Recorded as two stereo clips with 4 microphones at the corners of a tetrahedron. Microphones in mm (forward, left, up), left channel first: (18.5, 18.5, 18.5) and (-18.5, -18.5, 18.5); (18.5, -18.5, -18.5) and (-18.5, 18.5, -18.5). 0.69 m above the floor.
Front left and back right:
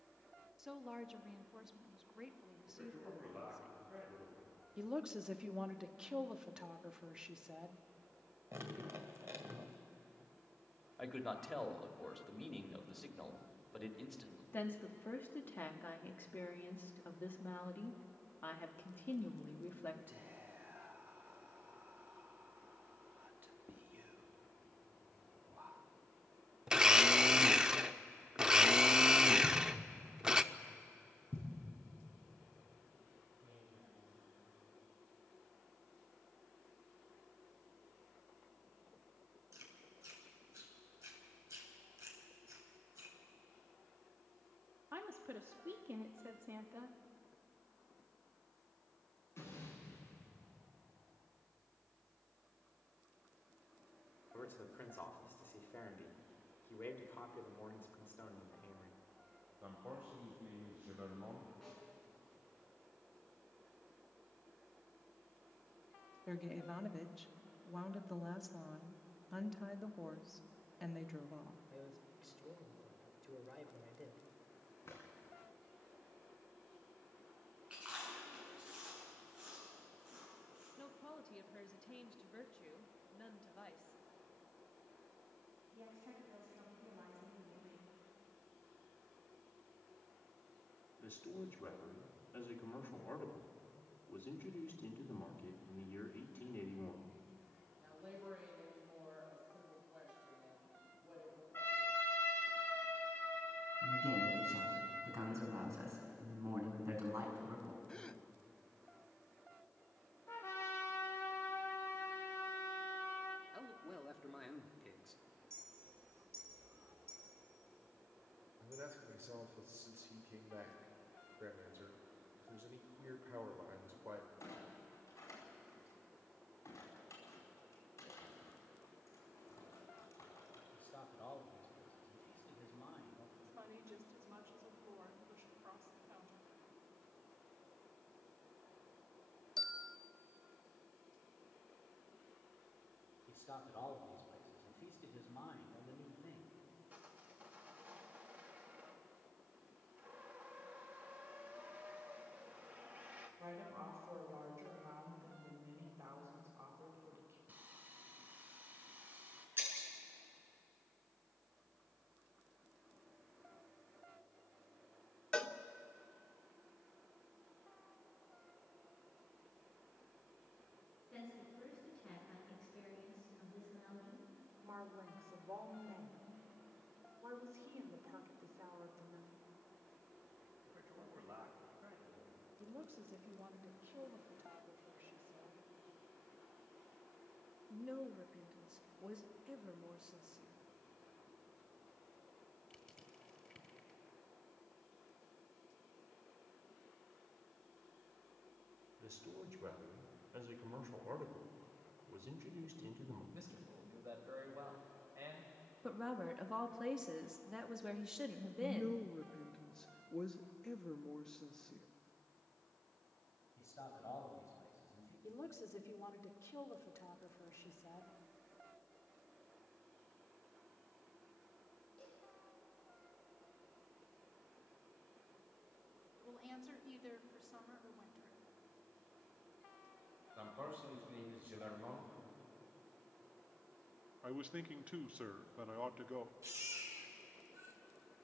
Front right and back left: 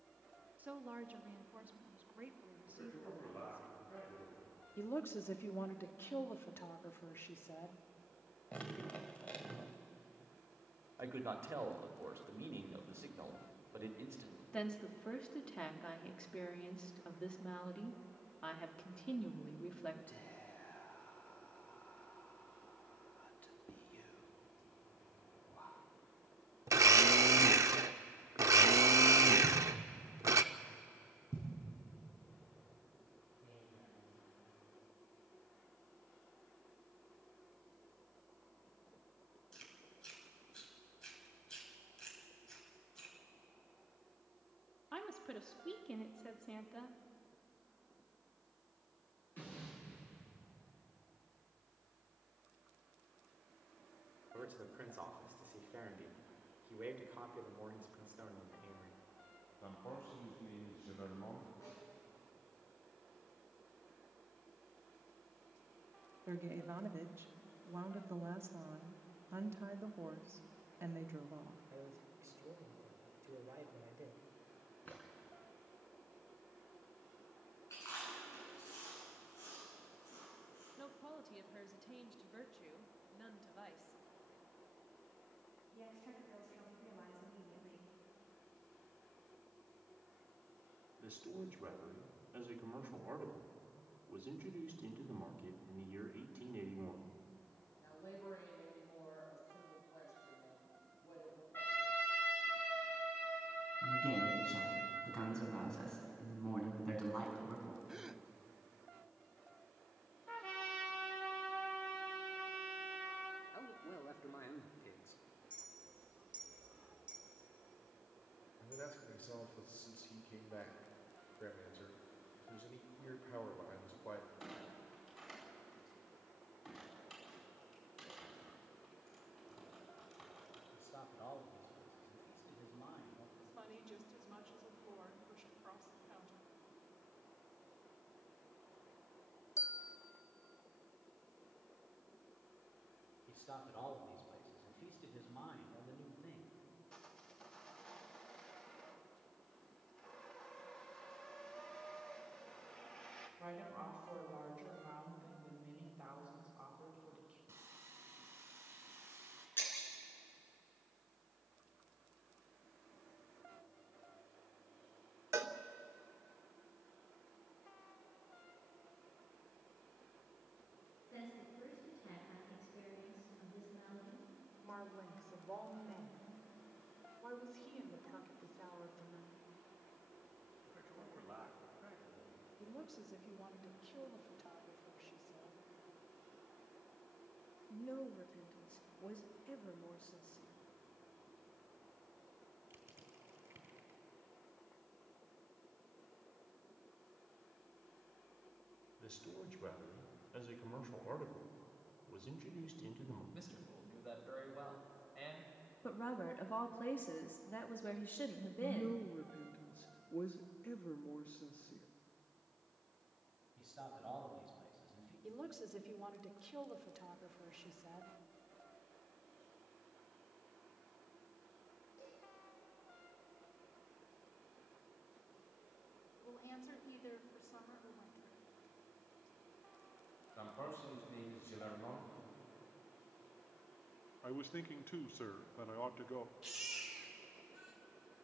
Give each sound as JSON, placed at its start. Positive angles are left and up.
{"t": 0.6, "sound": "a woman speaking", "azimuth_deg": 150, "distance_m": 1.1}
{"t": 2.7, "sound": "a man speaking", "azimuth_deg": -65, "distance_m": 9.0}
{"t": 4.8, "sound": "a woman speaking", "azimuth_deg": -65, "distance_m": 1.1}
{"t": 8.5, "sound": "dripping", "azimuth_deg": -110, "distance_m": 1.5}
{"t": 11.0, "sound": "a man speaking", "azimuth_deg": 130, "distance_m": 1.8}
{"t": 14.5, "sound": "a woman speaking", "azimuth_deg": 20, "distance_m": 1.4}
{"t": 20.1, "sound": "whispering", "azimuth_deg": -95, "distance_m": 1.4}
{"t": 26.7, "sound": "a blender", "azimuth_deg": 150, "distance_m": 0.5}
{"t": 29.4, "sound": "a thud", "azimuth_deg": -5, "distance_m": 6.5}
{"t": 33.4, "sound": "a man speaking", "azimuth_deg": -115, "distance_m": 6.0}
{"t": 39.5, "sound": "chewing", "azimuth_deg": -120, "distance_m": 3.0}
{"t": 44.9, "sound": "a woman speaking", "azimuth_deg": -115, "distance_m": 1.0}
{"t": 49.4, "sound": "an explosion", "azimuth_deg": 10, "distance_m": 8.0}
{"t": 54.3, "sound": "a man speaking", "azimuth_deg": 80, "distance_m": 2.0}
{"t": 59.6, "sound": "a man speaking", "azimuth_deg": -80, "distance_m": 3.0}
{"t": 61.6, "sound": "a snare drum", "azimuth_deg": -45, "distance_m": 8.5}
{"t": 66.3, "sound": "a woman speaking", "azimuth_deg": 140, "distance_m": 1.2}
{"t": 71.7, "sound": "a man speaking", "azimuth_deg": 145, "distance_m": 1.6}
{"t": 74.8, "sound": "a drawer", "azimuth_deg": 15, "distance_m": 3.5}
{"t": 77.7, "sound": "chewing", "azimuth_deg": -65, "distance_m": 10.0}
{"t": 80.8, "sound": "a woman speaking", "azimuth_deg": 25, "distance_m": 1.1}
{"t": 85.7, "sound": "a woman speaking", "azimuth_deg": -115, "distance_m": 4.0}
{"t": 91.0, "sound": "a man speaking", "azimuth_deg": 75, "distance_m": 1.7}
{"t": 97.8, "sound": "a woman speaking", "azimuth_deg": -70, "distance_m": 3.5}
{"t": 101.5, "sound": "a trumpet", "azimuth_deg": 5, "distance_m": 6.5}
{"t": 103.8, "sound": "a man speaking", "azimuth_deg": -120, "distance_m": 6.0}
{"t": 107.9, "sound": "a gasp", "azimuth_deg": 75, "distance_m": 0.5}
{"t": 110.3, "sound": "a trumpet", "azimuth_deg": 20, "distance_m": 2.5}
{"t": 113.5, "sound": "a man speaking", "azimuth_deg": -40, "distance_m": 1.3}
{"t": 115.5, "sound": "a clink", "azimuth_deg": -155, "distance_m": 5.0}
{"t": 118.6, "sound": "a man speaking", "azimuth_deg": -105, "distance_m": 3.0}
{"t": 124.4, "sound": "a clunk", "azimuth_deg": 40, "distance_m": 4.5}
{"t": 130.7, "sound": "a man speaking", "azimuth_deg": -10, "distance_m": 3.0}
{"t": 133.4, "sound": "a woman speaking", "azimuth_deg": -150, "distance_m": 2.0}
{"t": 139.6, "sound": "a bell", "azimuth_deg": -35, "distance_m": 0.5}
{"t": 143.3, "sound": "a man speaking", "azimuth_deg": 10, "distance_m": 2.5}
{"t": 146.9, "sound": "sawing", "azimuth_deg": -110, "distance_m": 1.4}
{"t": 153.4, "sound": "a woman speaking", "azimuth_deg": -160, "distance_m": 4.0}
{"t": 157.5, "sound": "sawing", "azimuth_deg": 175, "distance_m": 2.5}
{"t": 159.6, "sound": "breaking glass", "azimuth_deg": -90, "distance_m": 4.0}
{"t": 165.3, "sound": "a cowbell", "azimuth_deg": 115, "distance_m": 1.0}
{"t": 171.1, "sound": "a woman speaking", "azimuth_deg": -35, "distance_m": 9.5}
{"t": 174.6, "sound": "a woman speaking", "azimuth_deg": -125, "distance_m": 2.5}
{"t": 180.7, "sound": "a man speaking", "azimuth_deg": -145, "distance_m": 3.5}
{"t": 182.6, "sound": "a woman speaking", "azimuth_deg": -130, "distance_m": 1.4}
{"t": 187.7, "sound": "a woman speaking", "azimuth_deg": -80, "distance_m": 1.1}
{"t": 192.7, "sound": "crushing", "azimuth_deg": 115, "distance_m": 1.9}
{"t": 199.0, "sound": "a man speaking", "azimuth_deg": -115, "distance_m": 2.5}
{"t": 203.3, "sound": "a man speaking", "azimuth_deg": -135, "distance_m": 4.0}
{"t": 205.8, "sound": "a woman speaking", "azimuth_deg": -65, "distance_m": 1.1}
{"t": 208.6, "sound": "a woman speaking", "azimuth_deg": -25, "distance_m": 0.8}
{"t": 213.6, "sound": "a man speaking", "azimuth_deg": 50, "distance_m": 4.5}
{"t": 215.2, "sound": "a woman speaking", "azimuth_deg": 55, "distance_m": 1.4}
{"t": 222.0, "sound": "a cowbell", "azimuth_deg": -30, "distance_m": 8.5}
{"t": 226.2, "sound": "a woman speaking", "azimuth_deg": -50, "distance_m": 1.7}
{"t": 230.4, "sound": "a man speaking", "azimuth_deg": -85, "distance_m": 4.0}
{"t": 234.2, "sound": "a man speaking", "azimuth_deg": -75, "distance_m": 0.8}
{"t": 236.4, "sound": "a baby crying", "azimuth_deg": -145, "distance_m": 3.0}